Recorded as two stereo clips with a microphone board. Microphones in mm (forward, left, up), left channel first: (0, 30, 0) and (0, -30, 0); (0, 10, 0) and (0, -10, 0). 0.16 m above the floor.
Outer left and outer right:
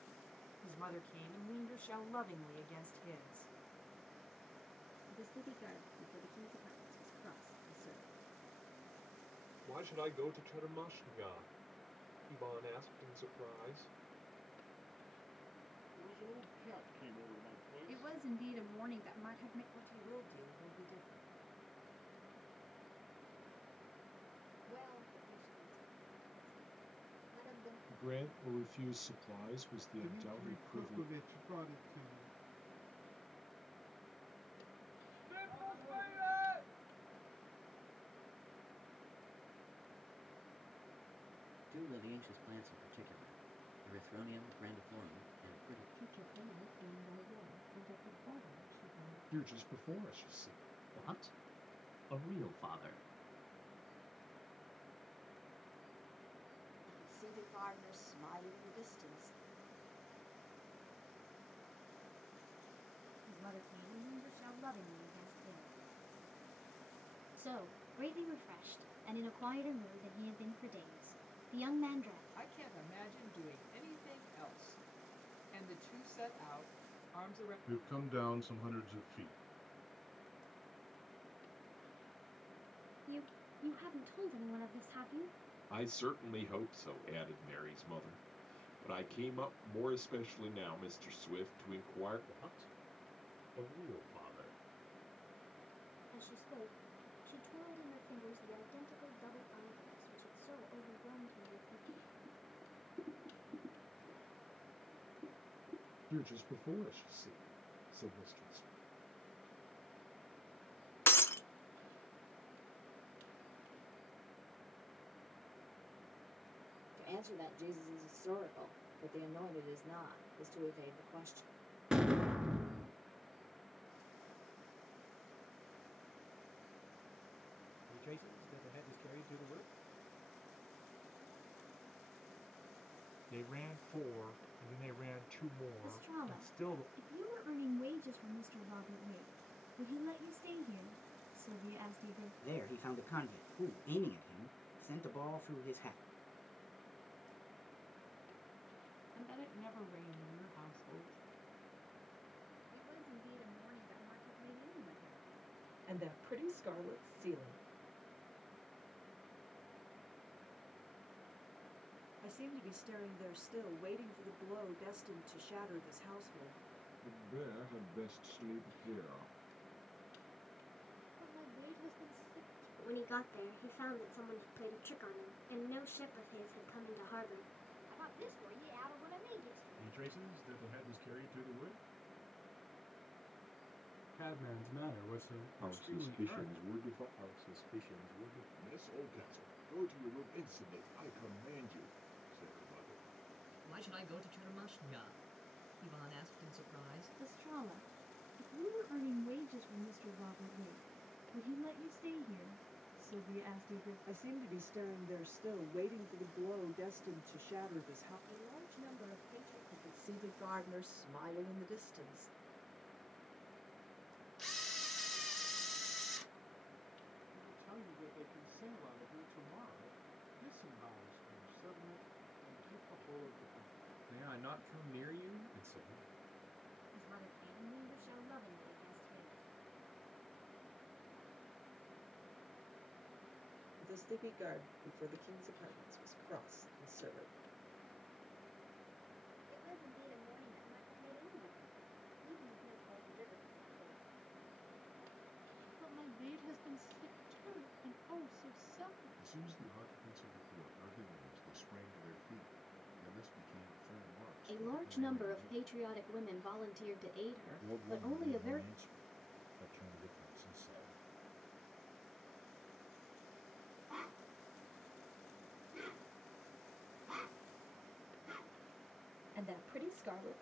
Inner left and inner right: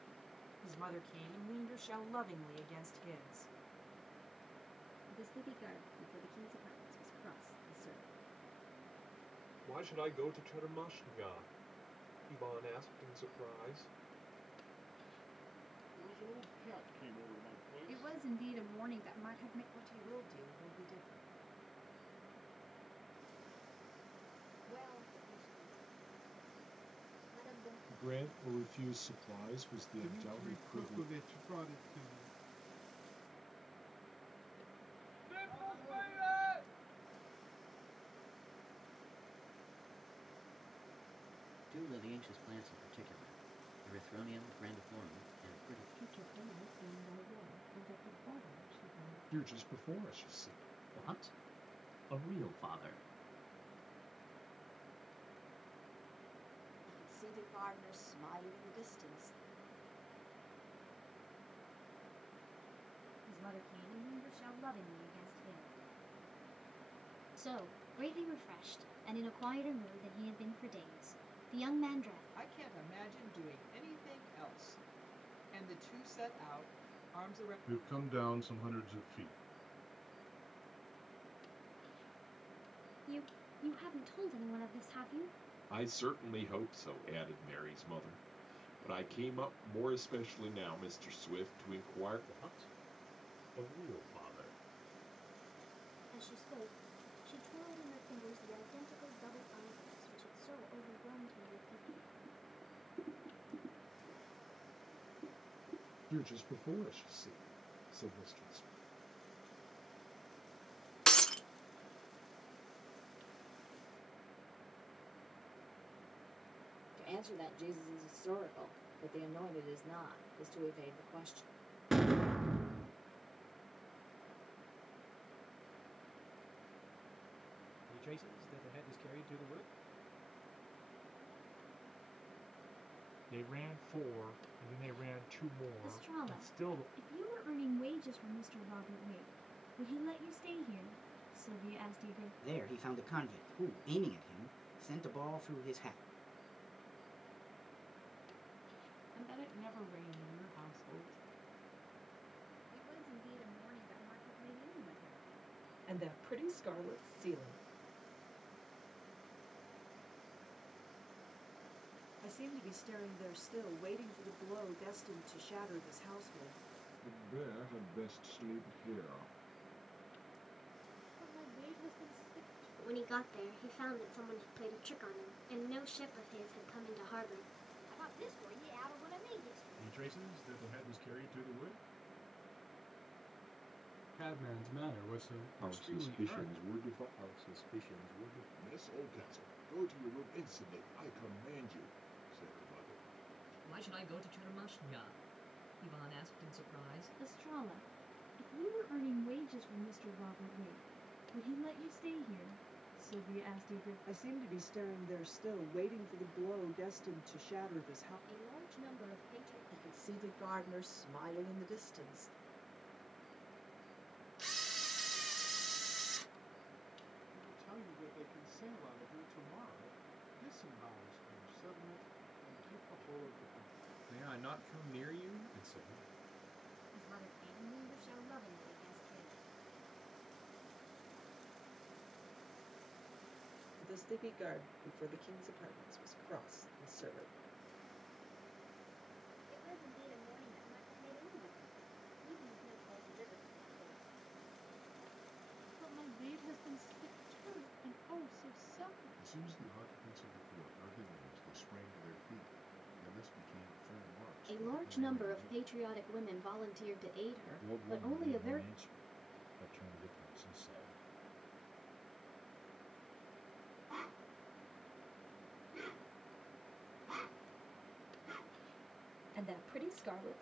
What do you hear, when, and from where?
0.6 s a woman speaking: 25° left (ahead or behind), 1.4 m
5.1 s a woman speaking: centre (ahead or behind), 1.5 m
9.7 s a man speaking: 40° right (ahead or behind), 3.5 m
16.0 s a man speaking: 20° right (ahead or behind), 3.5 m
17.9 s a woman speaking: 5° right (ahead or behind), 1.2 m
19.7 s a woman speaking: 35° left (ahead or behind), 1.2 m
24.7 s a woman speaking: 35° right (ahead or behind), 3.5 m
27.9 s a man speaking: centre (ahead or behind), 1.1 m
30.0 s a man speaking: 45° right (ahead or behind), 1.8 m
35.3 s a shout: 40° right (ahead or behind), 2.5 m
41.7 s a man speaking: 40° right (ahead or behind), 2.5 m
45.9 s a woman speaking: 60° right (ahead or behind), 2 m
49.3 s a man speaking: 20° right (ahead or behind), 1.2 m
51.0 s a man speaking: 10° left (ahead or behind), 1.3 m
56.9 s a woman speaking: centre (ahead or behind), 1.4 m
63.3 s a woman speaking: 35° right (ahead or behind), 1.7 m
67.4 s a woman speaking: 30° right (ahead or behind), 1.7 m
72.3 s a woman speaking: 15° left (ahead or behind), 1.5 m
77.7 s a man speaking: centre (ahead or behind), 1.5 m
83.1 s a woman speaking: 35° right (ahead or behind), 2 m
85.7 s a man speaking: 10° left (ahead or behind), 1.6 m
92.3 s a man speaking: 20° right (ahead or behind), 1.8 m
96.1 s a woman speaking: 30° left (ahead or behind), 1.6 m
101.9 s boiling: 25° right (ahead or behind), 1.7 m
106.1 s a man speaking: 25° right (ahead or behind), 1.2 m
111.1 s breaking glass: 40° left (ahead or behind), 0.7 m
117.0 s a woman speaking: 40° right (ahead or behind), 3.5 m
121.9 s an explosion: 15° right (ahead or behind), 0.8 m
127.9 s a man speaking: 30° left (ahead or behind), 1.1 m
133.3 s a man speaking: 15° left (ahead or behind), 1.2 m
135.8 s a woman speaking: 45° right (ahead or behind), 1.6 m
142.4 s a man speaking: 35° left (ahead or behind), 1.2 m
149.2 s a woman speaking: 20° left (ahead or behind), 1.1 m
152.7 s a woman speaking: 35° right (ahead or behind), 2.5 m
155.9 s a woman speaking: 35° right (ahead or behind), 3 m
162.2 s a woman speaking: 15° right (ahead or behind), 2 m
167.0 s a man speaking: 10° right (ahead or behind), 1.1 m
171.2 s a woman speaking: 50° right (ahead or behind), 2.5 m
172.8 s a woman speaking: 40° left (ahead or behind), 1.9 m
177.9 s a woman speaking: 35° right (ahead or behind), 1.9 m
179.8 s a man speaking: 30° right (ahead or behind), 2 m
184.2 s a man speaking: 40° left (ahead or behind), 1.8 m
185.6 s a man speaking: 35° right (ahead or behind), 1.4 m
187.2 s a man speaking: 15° right (ahead or behind), 3 m
188.6 s a man speaking: 25° right (ahead or behind), 1.8 m
193.7 s a man speaking: 10° right (ahead or behind), 2.5 m
197.2 s a woman speaking: 25° right (ahead or behind), 1.8 m
204.1 s a woman speaking: 40° right (ahead or behind), 2.5 m
208.3 s a woman speaking: 35° right (ahead or behind), 2.5 m
209.7 s a woman speaking: 20° right (ahead or behind), 2 m
214.4 s a camera shutter: 5° left (ahead or behind), 1.3 m
217.3 s a man speaking: 25° right (ahead or behind), 1.6 m
224.1 s a man speaking: 50° right (ahead or behind), 3 m
226.9 s a woman speaking: 35° right (ahead or behind), 2 m
233.8 s a woman speaking: 45° right (ahead or behind), 3 m
239.5 s a woman speaking: 30° right (ahead or behind), 3 m
245.8 s a woman speaking: 10° right (ahead or behind), 1.0 m
249.2 s a man speaking: 10° right (ahead or behind), 2.5 m
254.5 s a woman speaking: centre (ahead or behind), 1.2 m
257.6 s a man speaking: 50° right (ahead or behind), 4 m
263.9 s a whoosh: 10° right (ahead or behind), 0.7 m
269.4 s a woman speaking: 30° right (ahead or behind), 3.5 m